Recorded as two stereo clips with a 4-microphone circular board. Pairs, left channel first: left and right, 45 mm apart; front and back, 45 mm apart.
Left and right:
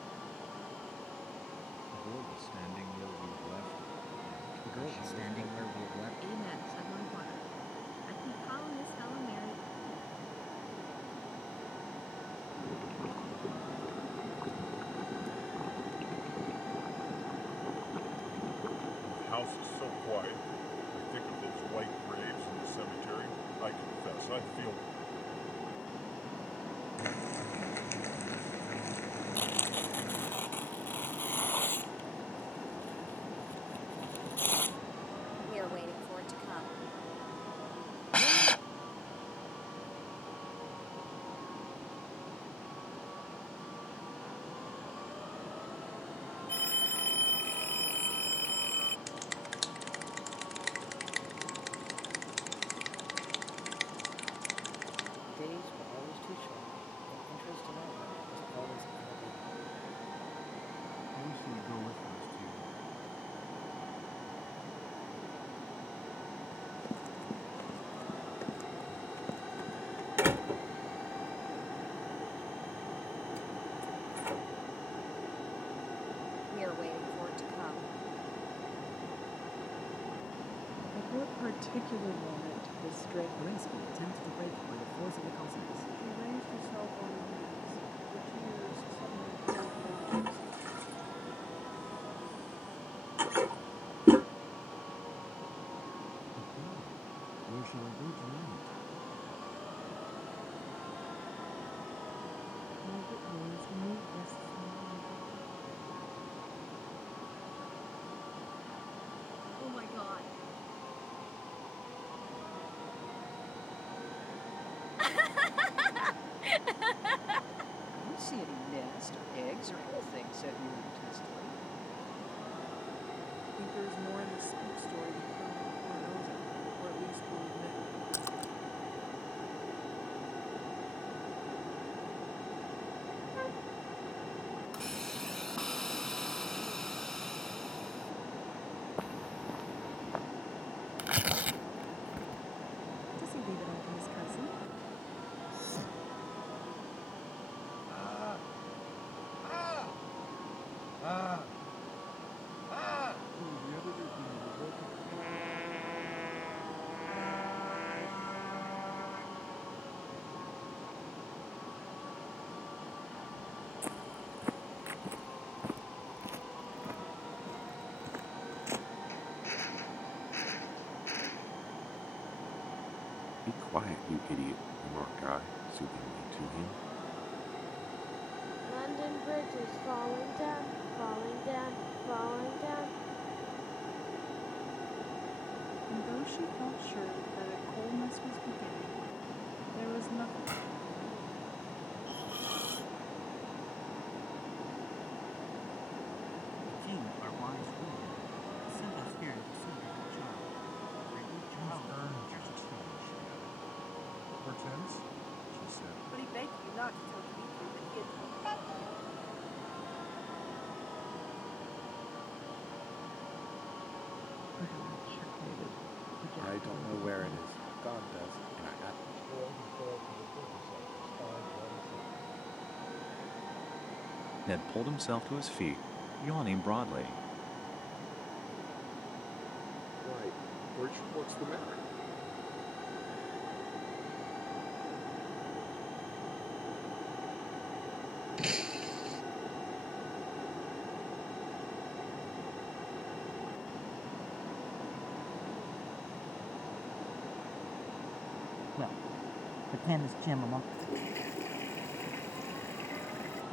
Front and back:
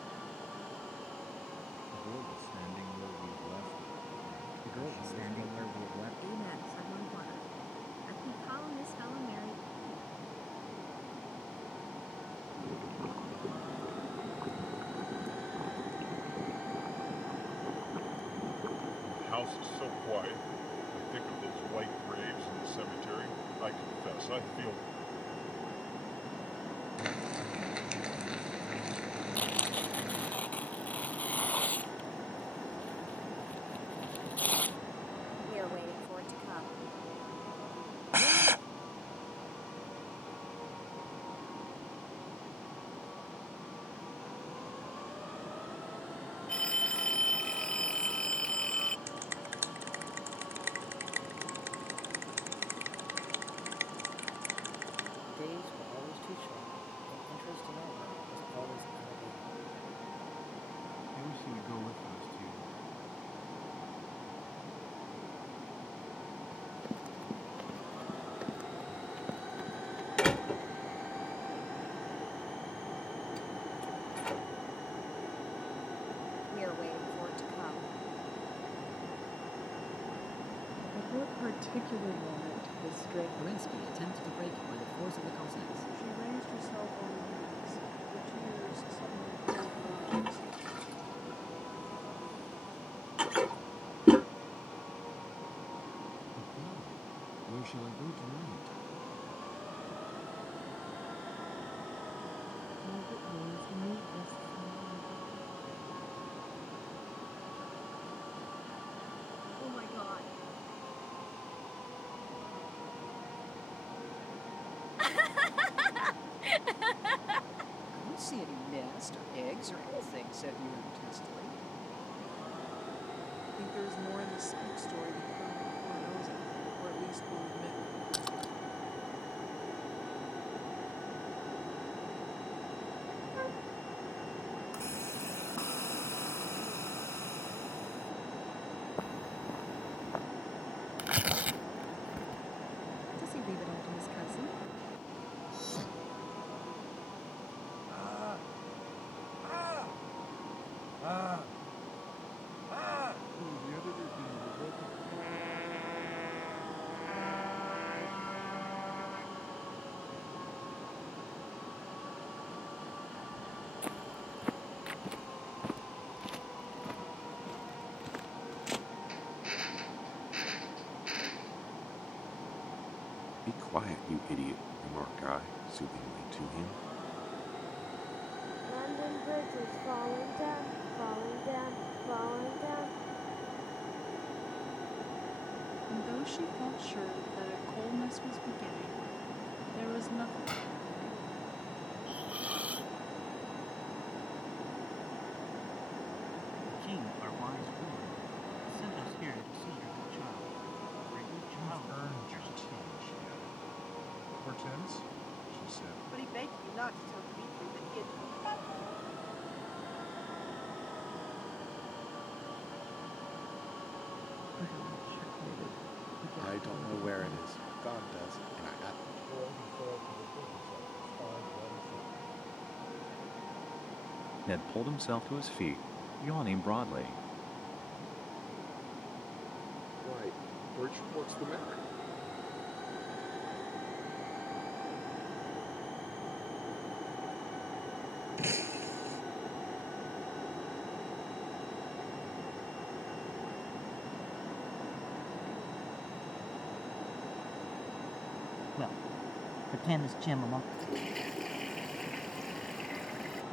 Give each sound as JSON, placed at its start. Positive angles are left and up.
{"t": 1.9, "sound": "a man speaking", "azimuth_deg": 170}
{"t": 4.7, "sound": "a man speaking", "azimuth_deg": -170}
{"t": 6.2, "sound": "a woman speaking", "azimuth_deg": 20}
{"t": 8.2, "sound": "a woman speaking", "azimuth_deg": 140}
{"t": 12.5, "sound": "boiling", "azimuth_deg": 165}
{"t": 19.0, "sound": "a man speaking", "azimuth_deg": 120}
{"t": 27.0, "sound": "frying", "azimuth_deg": 110}
{"t": 29.4, "sound": "tearing paper", "azimuth_deg": 50}
{"t": 35.5, "sound": "a woman speaking", "azimuth_deg": 175}
{"t": 38.1, "sound": "a drill", "azimuth_deg": 150}
{"t": 46.5, "sound": "a phone ringing", "azimuth_deg": 65}
{"t": 49.1, "sound": "a finger snap", "azimuth_deg": -175}
{"t": 55.3, "sound": "a man speaking", "azimuth_deg": 140}
{"t": 61.1, "sound": "a man speaking", "azimuth_deg": 50}
{"t": 66.5, "sound": "running footsteps", "azimuth_deg": 115}
{"t": 70.2, "sound": "a door slam", "azimuth_deg": -70}
{"t": 76.5, "sound": "a woman speaking", "azimuth_deg": -45}
{"t": 80.9, "sound": "a woman speaking", "azimuth_deg": 140}
{"t": 83.4, "sound": "a man speaking", "azimuth_deg": 75}
{"t": 85.9, "sound": "a woman speaking", "azimuth_deg": -105}
{"t": 89.5, "sound": "a toilet flushing", "azimuth_deg": -115}
{"t": 96.4, "sound": "a man speaking", "azimuth_deg": -90}
{"t": 102.8, "sound": "a woman speaking", "azimuth_deg": -130}
{"t": 109.6, "sound": "a woman speaking", "azimuth_deg": 0}
{"t": 115.0, "sound": "laughter", "azimuth_deg": -140}
{"t": 117.9, "sound": "a man speaking", "azimuth_deg": 100}
{"t": 123.6, "sound": "a woman speaking", "azimuth_deg": -110}
{"t": 128.1, "sound": "a splash", "azimuth_deg": 75}
{"t": 133.3, "sound": "a flute", "azimuth_deg": 180}
{"t": 134.7, "sound": "a hiss", "azimuth_deg": 10}
{"t": 139.0, "sound": "footsteps", "azimuth_deg": 0}
{"t": 141.0, "sound": "tearing paper", "azimuth_deg": -135}
{"t": 143.2, "sound": "a woman speaking", "azimuth_deg": -100}
{"t": 145.5, "sound": "a thud", "azimuth_deg": -75}
{"t": 147.9, "sound": "a scream", "azimuth_deg": 155}
{"t": 153.4, "sound": "a man speaking", "azimuth_deg": -85}
{"t": 155.1, "sound": "a trumpet", "azimuth_deg": -150}
{"t": 157.1, "sound": "a car horn", "azimuth_deg": 55}
{"t": 163.8, "sound": "footsteps", "azimuth_deg": -120}
{"t": 169.1, "sound": "a drill", "azimuth_deg": 115}
{"t": 173.5, "sound": "a man speaking", "azimuth_deg": -75}
{"t": 178.7, "sound": "singing", "azimuth_deg": -165}
{"t": 185.9, "sound": "a woman speaking", "azimuth_deg": 100}
{"t": 190.5, "sound": "a gunshot", "azimuth_deg": -65}
{"t": 192.1, "sound": "a hiss", "azimuth_deg": -125}
{"t": 196.7, "sound": "a man speaking", "azimuth_deg": 115}
{"t": 201.5, "sound": "a man speaking", "azimuth_deg": -70}
{"t": 206.1, "sound": "a woman speaking", "azimuth_deg": 65}
{"t": 208.4, "sound": "a child speaking", "azimuth_deg": 15}
{"t": 214.6, "sound": "a woman speaking", "azimuth_deg": 145}
{"t": 216.4, "sound": "a man speaking", "azimuth_deg": -80}
{"t": 219.0, "sound": "a man speaking", "azimuth_deg": -150}
{"t": 224.5, "sound": "a man speaking", "azimuth_deg": -20}
{"t": 230.0, "sound": "a man speaking", "azimuth_deg": -130}
{"t": 238.4, "sound": "breaking glass", "azimuth_deg": -160}
{"t": 248.8, "sound": "a man speaking", "azimuth_deg": -85}
{"t": 250.7, "sound": "a toilet flushing", "azimuth_deg": 80}